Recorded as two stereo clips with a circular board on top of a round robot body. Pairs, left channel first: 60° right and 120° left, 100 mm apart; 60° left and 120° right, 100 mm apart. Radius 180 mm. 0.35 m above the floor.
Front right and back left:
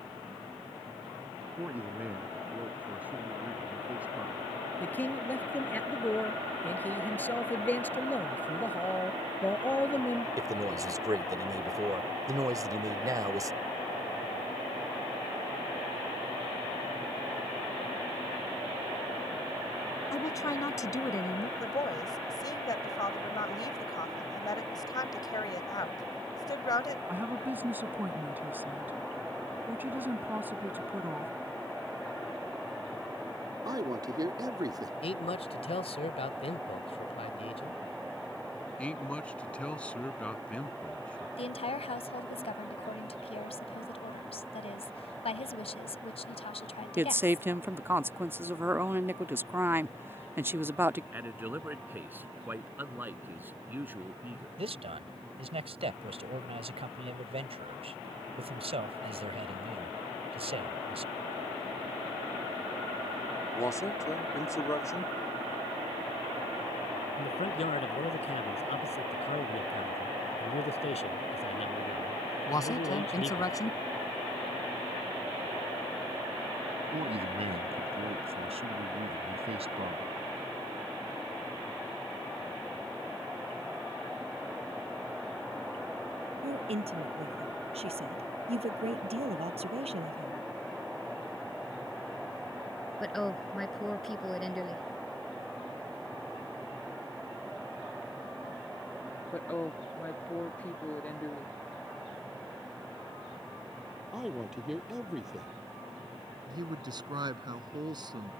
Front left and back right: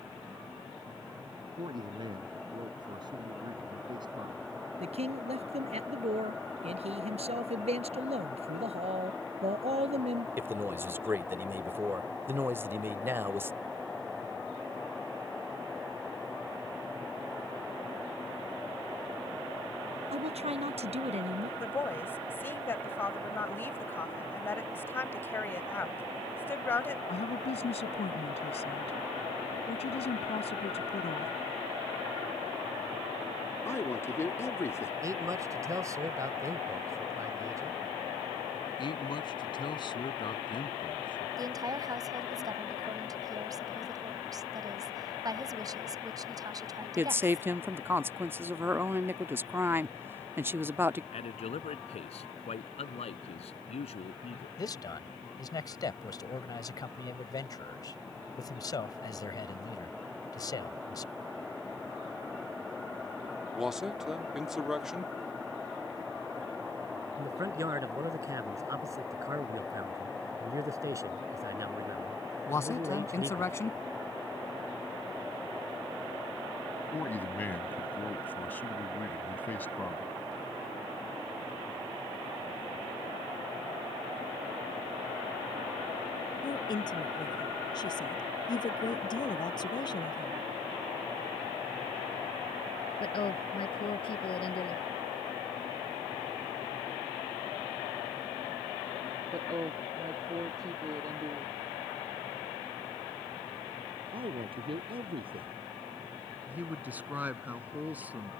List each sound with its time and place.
1.6 s a man speaking: 165° right
4.8 s a man speaking: 130° right
10.4 s a man speaking: 175° left
20.1 s a woman speaking: 115° right
21.6 s a woman speaking: 10° right
27.1 s a woman speaking: 50° left
33.6 s a man speaking: 110° left
35.0 s a man speaking: 65° right
38.8 s a man speaking: 20° left
41.4 s a woman speaking: 70° right
47.0 s a woman speaking: straight behind
51.1 s a man speaking: 50° left
54.6 s a man speaking: 110° left
63.5 s a man speaking: 40° right
67.2 s a man speaking: 60° right
72.5 s a man speaking: 5° right
76.9 s a man speaking: 135° left
86.4 s a woman speaking: 105° left
93.0 s a woman speaking: 30° left
99.3 s a woman speaking: 125° right
104.1 s a man speaking: 155° right
106.5 s a man speaking: 165° left